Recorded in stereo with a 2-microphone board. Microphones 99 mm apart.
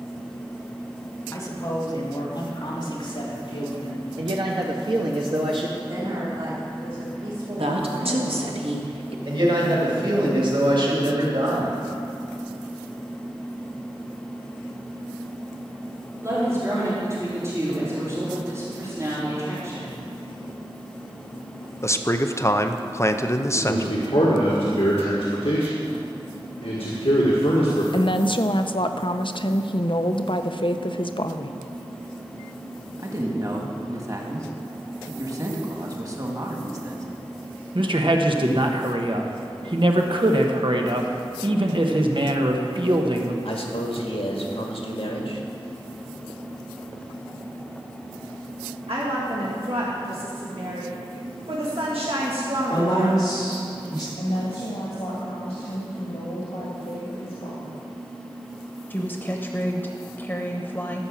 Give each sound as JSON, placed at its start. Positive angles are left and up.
{"t": 1.3, "sound": "a man speaking", "side_deg": 30, "distance_m": 2.0}
{"t": 4.2, "sound": "a man speaking", "side_deg": -60, "distance_m": 1.0}
{"t": 5.9, "sound": "a woman speaking", "side_deg": -65, "distance_m": 3.0}
{"t": 7.6, "sound": "a woman speaking", "side_deg": -85, "distance_m": 1.8}
{"t": 9.2, "sound": "a man speaking", "side_deg": -55, "distance_m": 2.0}
{"t": 16.2, "sound": "a woman speaking", "side_deg": -30, "distance_m": 4.0}
{"t": 21.8, "sound": "a man speaking", "side_deg": 30, "distance_m": 0.6}
{"t": 23.6, "sound": "a man speaking", "side_deg": 75, "distance_m": 1.6}
{"t": 27.9, "sound": "a woman speaking", "side_deg": 60, "distance_m": 0.6}
{"t": 33.0, "sound": "a man speaking", "side_deg": -40, "distance_m": 1.6}
{"t": 37.8, "sound": "a man speaking", "side_deg": -60, "distance_m": 1.2}
{"t": 43.5, "sound": "a man speaking", "side_deg": 80, "distance_m": 1.8}
{"t": 48.9, "sound": "a woman speaking", "side_deg": -85, "distance_m": 2.0}
{"t": 52.7, "sound": "a woman speaking", "side_deg": 45, "distance_m": 4.0}
{"t": 54.2, "sound": "a woman speaking", "side_deg": 80, "distance_m": 2.0}
{"t": 58.9, "sound": "a woman speaking", "side_deg": 20, "distance_m": 0.8}